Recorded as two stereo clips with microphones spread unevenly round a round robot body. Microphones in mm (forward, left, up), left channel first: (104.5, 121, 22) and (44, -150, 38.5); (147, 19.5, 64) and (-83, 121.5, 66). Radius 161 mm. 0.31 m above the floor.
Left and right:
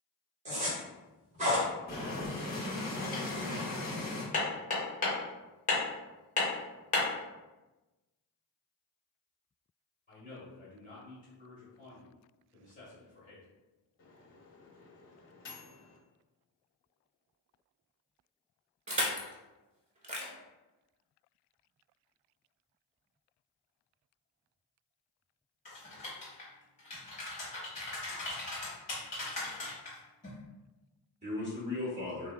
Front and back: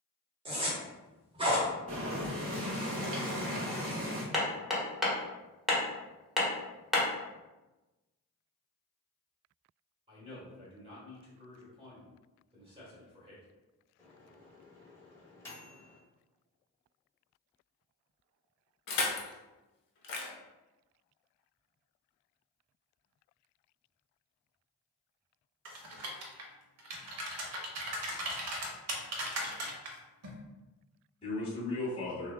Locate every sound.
0.5 s a zipper: 150° right, 0.7 m
1.9 s boiling: 130° left, 0.9 m
4.3 s hammering: 65° left, 0.9 m
10.1 s a man speaking: 105° left, 1.4 m
14.0 s a microwave: 55° left, 1.0 m
18.9 s crushing: 35° right, 0.7 m
25.6 s typing on a keyboard: 140° left, 0.6 m
31.2 s a man speaking: 60° right, 0.9 m